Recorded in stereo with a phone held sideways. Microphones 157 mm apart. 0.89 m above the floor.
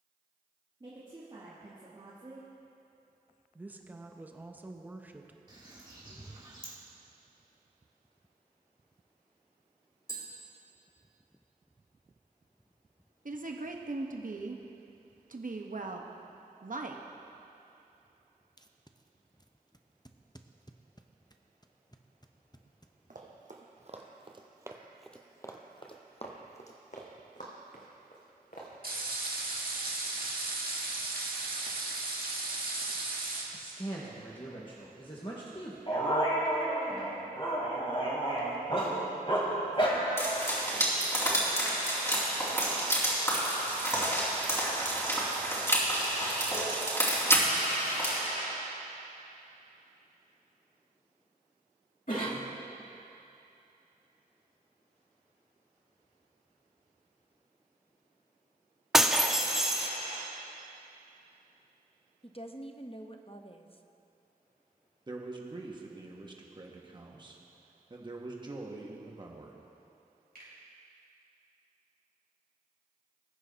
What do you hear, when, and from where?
0.8 s a woman speaking: 30° right (ahead or behind), 2.0 m
3.5 s a woman speaking: 10° right (ahead or behind), 0.7 m
5.5 s a bird: 35° right (ahead or behind), 3 m
10.1 s tapping: 20° left (ahead or behind), 3 m
13.2 s a woman speaking: 60° right (ahead or behind), 0.8 m
18.6 s tape being pulled: 25° left (ahead or behind), 0.5 m
23.1 s running footsteps: 55° right (ahead or behind), 1.7 m; by 28.7 s 60° left (ahead or behind), 3.5 m
28.8 s frying: 70° right (ahead or behind), 1.8 m
33.5 s a man speaking: 30° left (ahead or behind), 1.1 m
35.9 s a dog barking: 35° left (ahead or behind), 2 m
40.2 s frying: 20° left (ahead or behind), 4 m
52.1 s a cough: 60° left (ahead or behind), 2 m
58.9 s breaking glass: centre (ahead or behind), 0.6 m
62.2 s a woman speaking: 35° left (ahead or behind), 0.7 m
65.1 s a man speaking: 30° right (ahead or behind), 1.2 m
70.3 s a finger snap: 75° right (ahead or behind), 3.5 m